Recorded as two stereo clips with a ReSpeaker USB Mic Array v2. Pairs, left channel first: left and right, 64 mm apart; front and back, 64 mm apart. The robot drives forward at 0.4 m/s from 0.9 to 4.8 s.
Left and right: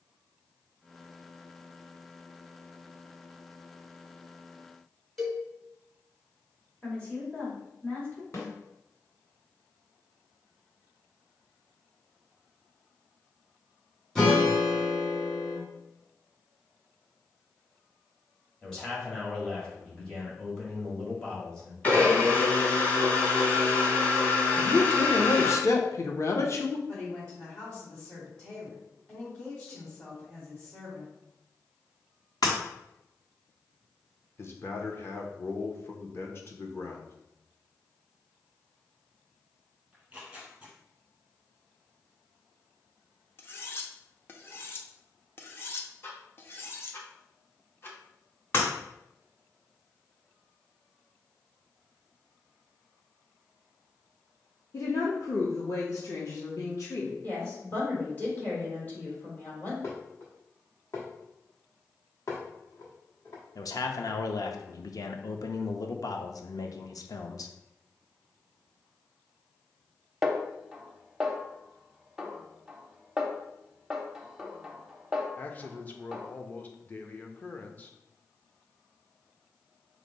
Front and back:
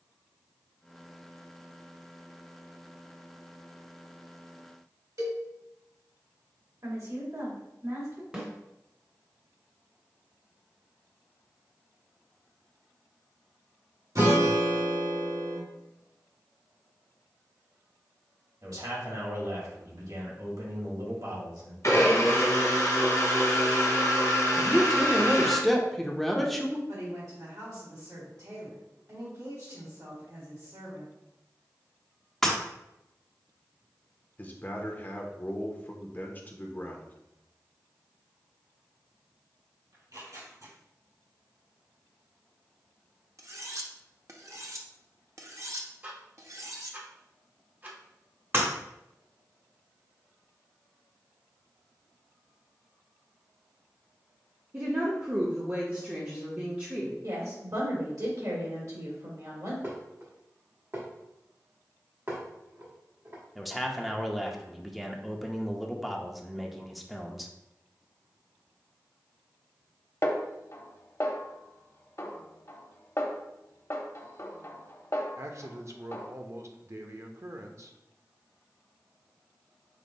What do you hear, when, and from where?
5.2 s a cowbell: straight behind, 1.2 m
6.8 s a woman speaking: 160° left, 1.9 m
8.3 s a snare drum: 110° left, 1.4 m
14.2 s a guitar: 175° left, 2 m
18.6 s a man speaking: 170° left, 1.7 m
21.8 s a blender: 30° left, 1.4 m
24.6 s a man speaking: 90° left, 0.7 m
26.9 s a woman speaking: 165° left, 2 m
32.4 s breaking glass: 85° left, 0.9 m
34.4 s a man speaking: 55° left, 0.6 m
39.9 s tearing paper: 165° right, 2.5 m
43.4 s cutlery clinking: 145° left, 0.6 m
46.0 s ticking: 130° left, 0.7 m
48.5 s breaking glass: 135° left, 1.1 m
54.7 s a woman speaking: 125° left, 0.8 m
57.2 s a woman speaking: 155° left, 2 m
59.8 s dishes clattering: 135° left, 1.2 m
63.5 s a man speaking: 90° left, 0.6 m
70.2 s a snare drum: 5° right, 0.5 m
75.4 s a man speaking: 150° left, 0.6 m